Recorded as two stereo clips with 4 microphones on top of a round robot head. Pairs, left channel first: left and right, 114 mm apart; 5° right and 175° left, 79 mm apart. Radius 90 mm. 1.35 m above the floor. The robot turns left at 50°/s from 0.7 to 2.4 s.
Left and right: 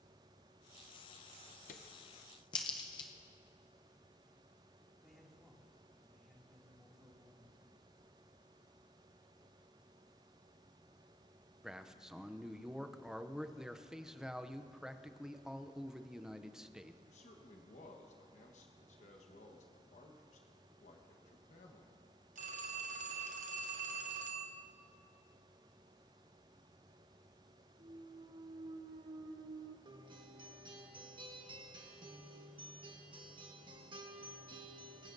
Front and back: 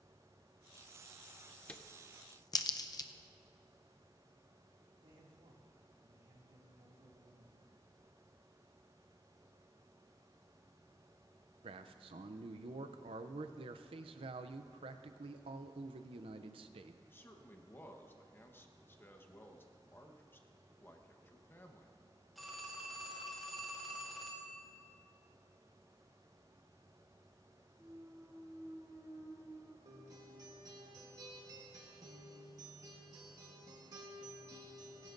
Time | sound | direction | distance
1.7 | a crack | 65° left | 0.7 m
5.0 | a man speaking | 175° right | 2.5 m
11.6 | a man speaking | 175° right | 0.5 m
17.1 | a man speaking | 55° left | 1.2 m
22.4 | a phone ringing | 95° right | 1.0 m
27.8 | a clunk | 110° right | 0.7 m
29.9 | a guitar | 135° right | 1.2 m